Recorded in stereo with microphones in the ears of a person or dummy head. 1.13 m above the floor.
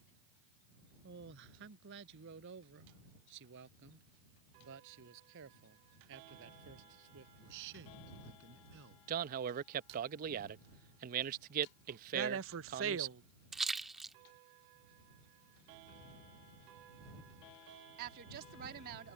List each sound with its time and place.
1.0 s a man speaking: 60° right (ahead or behind); by 7.3 s 70° right (ahead or behind)
7.4 s a man speaking: 65° right (ahead or behind)
9.1 s a man speaking: 45° right (ahead or behind)
12.1 s a woman speaking: 65° right (ahead or behind)
13.5 s a splash: 5° right (ahead or behind)
18.0 s a woman speaking: 50° right (ahead or behind)